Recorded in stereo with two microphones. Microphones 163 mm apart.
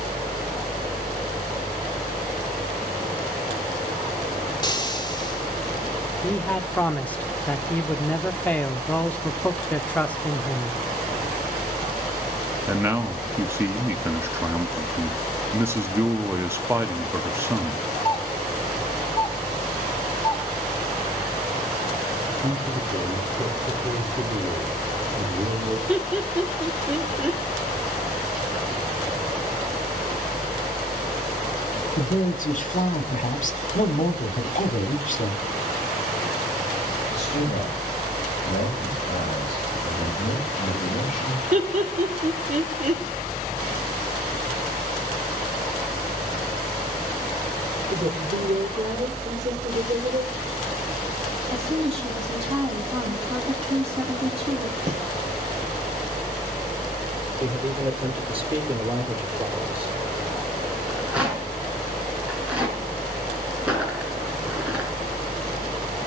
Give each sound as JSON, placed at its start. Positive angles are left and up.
{"t": 4.6, "sound": "frying", "side_deg": 25, "distance_m": 0.9}
{"t": 6.2, "sound": "a man speaking", "side_deg": 10, "distance_m": 1.0}
{"t": 12.7, "sound": "a man speaking", "side_deg": -15, "distance_m": 0.8}
{"t": 18.1, "sound": "a doorbell", "side_deg": 30, "distance_m": 1.0}
{"t": 22.4, "sound": "a man speaking", "side_deg": -40, "distance_m": 4.5}
{"t": 25.9, "sound": "laughter", "side_deg": -10, "distance_m": 1.3}
{"t": 32.0, "sound": "a man speaking", "side_deg": 50, "distance_m": 1.5}
{"t": 37.1, "sound": "a man speaking", "side_deg": 45, "distance_m": 9.5}
{"t": 41.5, "sound": "laughter", "side_deg": -55, "distance_m": 2.0}
{"t": 47.9, "sound": "a woman speaking", "side_deg": -50, "distance_m": 2.5}
{"t": 51.5, "sound": "a woman speaking", "side_deg": -40, "distance_m": 4.5}
{"t": 54.9, "sound": "a snare drum", "side_deg": -50, "distance_m": 2.5}
{"t": 57.4, "sound": "a man speaking", "side_deg": -30, "distance_m": 1.5}
{"t": 60.9, "sound": "a rattle", "side_deg": -10, "distance_m": 5.5}